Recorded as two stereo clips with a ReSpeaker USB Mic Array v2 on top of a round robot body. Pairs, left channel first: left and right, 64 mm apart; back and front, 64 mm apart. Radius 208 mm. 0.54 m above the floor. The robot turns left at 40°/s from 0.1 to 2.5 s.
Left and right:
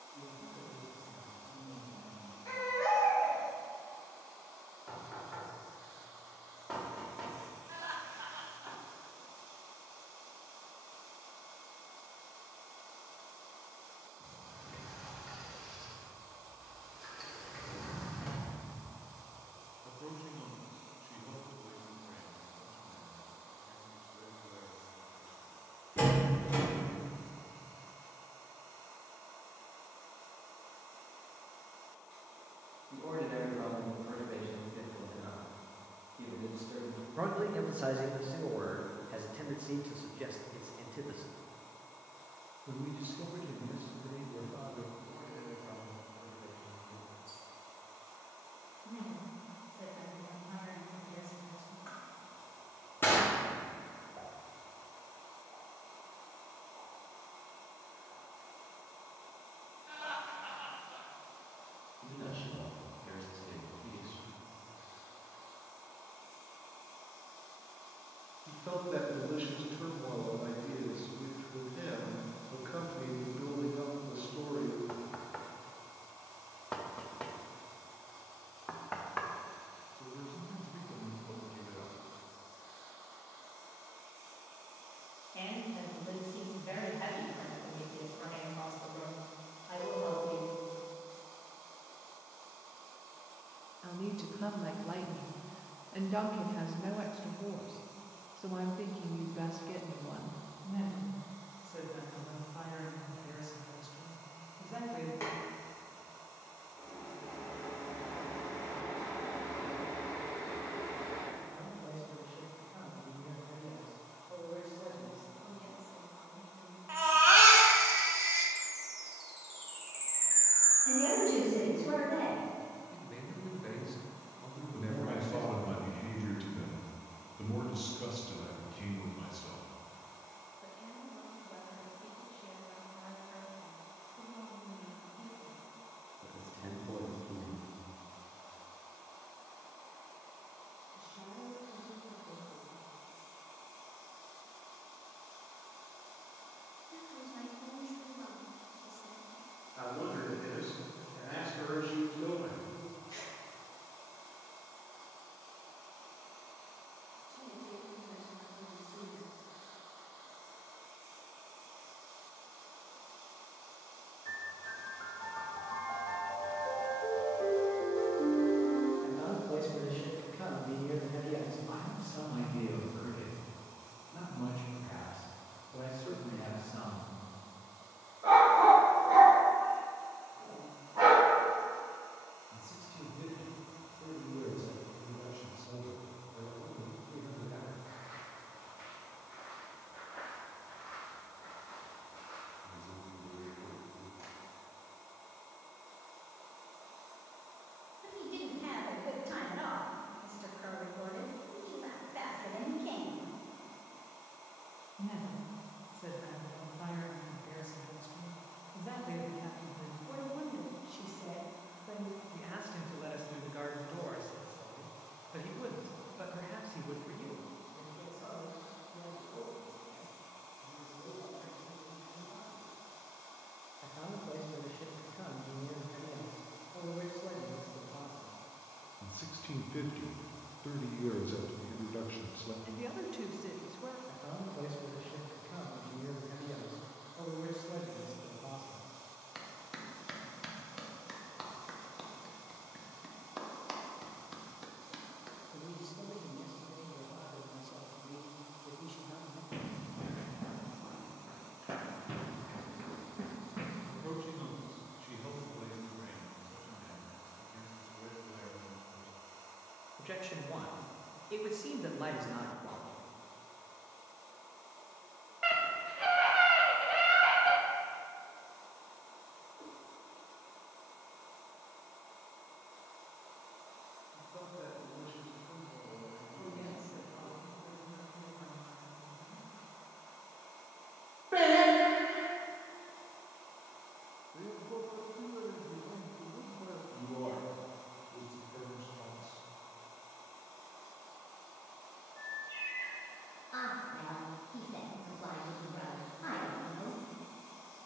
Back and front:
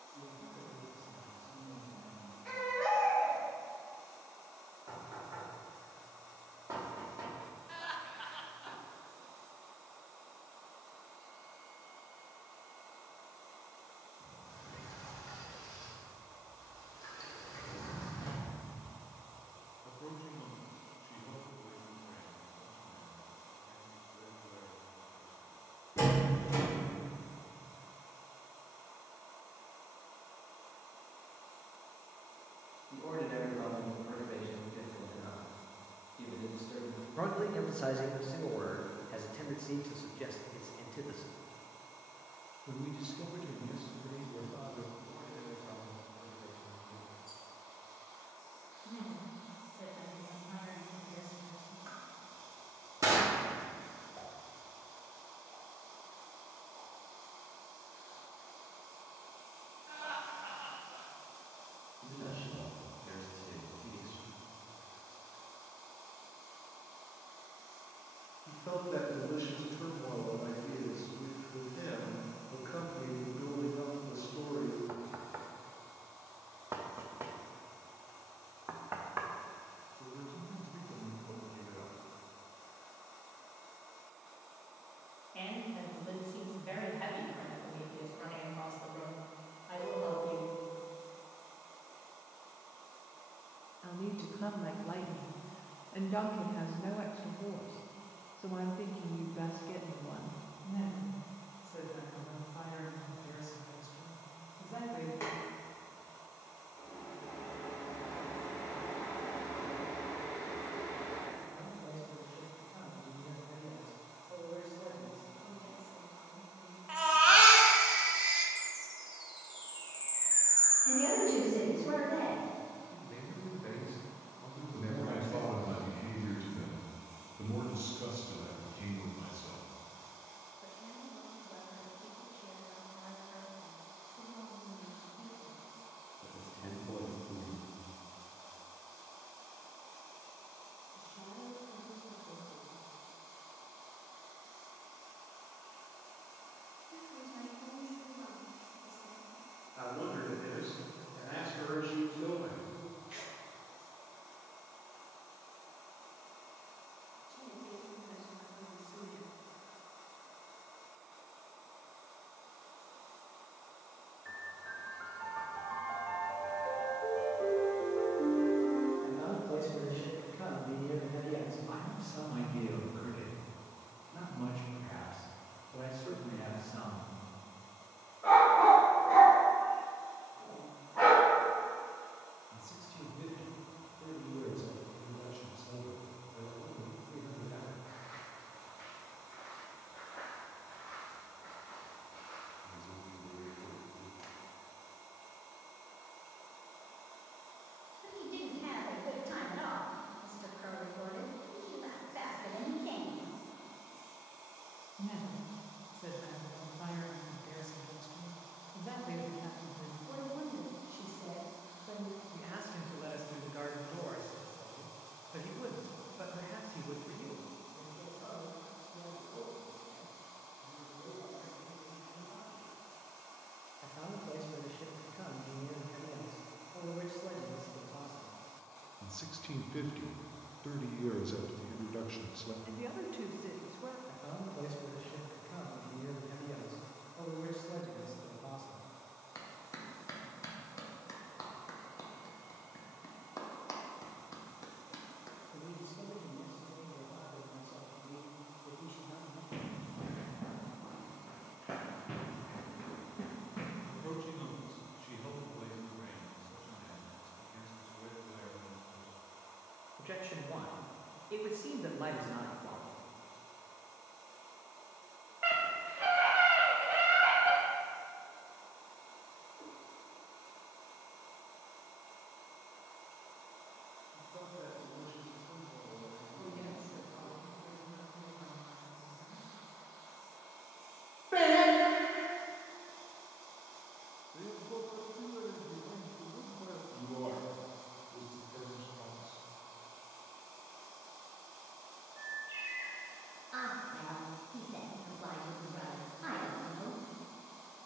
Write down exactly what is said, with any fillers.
Approaching London, she hoped that waiting trains in such a manner might reach very various locations. The ordinary level of perturbation is difficult enough. Given a disturbance broadly emphasizing a single word has a tendency to suggest its antithesis. When we discovered him yesterday, your father... The ordinary problem of perturbation is difficult. Women said that they admired him yesterday. International Paris Estate, Phoenix Street. He felt that malicious turmoil of ideas which, with him, accompanied the building up of a story. Dovrei sometimes speak to him before we give it up. Annie says the lid seems very heavy for an atheist running across the road. I will help you. I'll need to come like lightning, and Duncan has no extra horse, so I'm thinking you'd best get me one. No, said Duncan with a fire in comparison gesture. Exactly. One place where a ship could come would be near Cadiz. Oh, where's Sledges? Oh yes, I'm coming, please. And the other two cities, where are they? In neighboring base. The more I thought of my behavior to them, the more disgusted I became with myself. But Annie must have let her take the chair by Kara's parasol. It belongs to me. Keep it. That is ten points, please. The shadow hovers over hope. This was my only true love, he said. I wondered at this, and asked her if she was going. She had given me her to not leave sooner. I found a place where the ship could come and be near the Cadiz. I have some idea of cricket. Not much, perhaps, but I certainly have some. In sixteen fifty, thirty years after the introduction of smoking, there were only three hundred Africans. But he didn't have a good time at all, Mister Crow reported. He left faster than he came. Never, said Beth with a fire in comparison gesture. Exactly as the captain had informed. What a wonder, she said, when... We asked him to let us through the garden door, said Sally, but he wouldn't. But perhaps he would for you. In case of, he had the rope in his hand, and there was no longer anything hanging by. I found a place where the ship could come and be near the Cadiz, over which sledging is still possible. In sixteen fifty, thirty years after the introduction of sledging. And the other two cities, where... I found a place where the ship could come and be near the Cadiz, over which sledging is still possible. When we discovered him yesterday, your father and myself agreed that we should not mention him. Approaching London, she halted the waiting train in such a manner as to cast its red glare upon its person. Objection one. It would seem that light is not a quality. He felt that malicious turmoil of ideas. Oh yes, the problem was not really my classic concern. They have got artillery behind the woodpile. You are. Was the Colonel's promise. Ah, well, he said in reply to his brother. I don't know.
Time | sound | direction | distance
0.1 | a man speaking | 155° left | 1.9 m
2.5 | a baby crying | 105° left | 1.4 m
4.9 | knocking | 5° left | 1.5 m
7.7 | laughter | 95° right | 0.7 m
14.2 | a sliding door | straight behind | 1.2 m
19.8 | a man speaking | 145° right | 0.8 m
26.0 | a door slam | 140° left | 1.8 m
32.9 | a man speaking | 125° right | 1.4 m
37.2 | a man speaking | 125° right | 0.8 m
42.7 | a man speaking | 60° right | 0.8 m
45.0 | a man speaking | 80° right | 1.2 m
47.2 | a rattle | 135° right | 1.0 m
48.9 | a woman speaking | 130° right | 1.5 m
51.9 | crushing | 35° left | 0.9 m
54.2 | a pop | 115° right | 0.7 m
59.9 | laughter | 20° right | 1.1 m
62.0 | a man speaking | 30° left | 1.8 m
68.5 | a man speaking | 155° right | 1.0 m
74.9 | knocking | 20° left | 0.6 m
80.0 | a man speaking | 30° left | 1.0 m
85.3 | a woman speaking | 110° left | 1.7 m
89.8 | a guitar | 50° left | 1.0 m
93.8 | a woman speaking | 160° right | 0.6 m
100.6 | a woman speaking | 175° right | 1.3 m
105.2 | boiling | 130° left | 1.2 m
111.4 | a man speaking | 25° right | 1.5 m
115.4 | a woman speaking | 5° right | 1.5 m
116.9 | a baby crying | 65° right | 1.0 m
118.5 | a chime | 175° right | 0.8 m
120.8 | a woman speaking | 120° left | 1.8 m
122.9 | a man speaking | 170° left | 1.0 m
124.7 | a man speaking | straight ahead | 1.0 m
130.6 | a woman speaking | 25° left | 1.3 m
136.2 | a man speaking | 135° right | 0.9 m
140.9 | a woman speaking | 160° right | 1.4 m
146.9 | a woman speaking | straight ahead | 1.4 m
149.8 | a man speaking | 130° left | 2.0 m
153.1 | tearing paper | 75° left | 0.9 m
157.3 | a woman speaking | 90° right | 1.4 m
164.2 | a piano | 85° left | 0.6 m
169.0 | a man speaking | 155° left | 1.4 m
171.7 | a man speaking | 95° left | 1.9 m
178.2 | a dog barking | 110° right | 0.6 m
182.5 | a man speaking | 95° right | 1.3 m
187.8 | footsteps | 120° right | 1.7 m
192.6 | a man speaking | 90° right | 0.8 m
194.2 | tapping | 90° right | 1.8 m
198.0 | a woman speaking | 45° right | 1.4 m
205.0 | a woman speaking | 120° left | 1.0 m
210.1 | a woman speaking | 10° right | 1.1 m
212.3 | a man speaking | 35° right | 0.8 m
217.7 | a man speaking | 115° left | 1.6 m
223.8 | a man speaking | 100° left | 0.7 m
229.0 | a man speaking | 110° left | 0.6 m
232.7 | a woman speaking | 25° right | 0.6 m
234.1 | a man speaking | 130° right | 1.0 m
239.3 | a clap | straight behind | 0.7 m
245.5 | a man speaking | straight behind | 0.9 m
249.5 | running footsteps | 5° left | 1.5 m
253.9 | a man speaking | 125° right | 1.2 m
260.0 | a man speaking | 10° right | 0.7 m
265.4 | a scream | 15° right | 0.8 m
269.6 | a cat meowing | 110° right | 1.1 m
274.1 | a man speaking | 30° left | 1.0 m
276.4 | a woman speaking | 55° left | 2.0 m
281.3 | singing | 130° right | 1.4 m
284.3 | a man speaking | 95° right | 0.7 m
286.9 | a man speaking | 55° left | 1.3 m
292.2 | a bird | 50° left | 0.5 m
293.5 | a woman speaking | 75° left | 0.8 m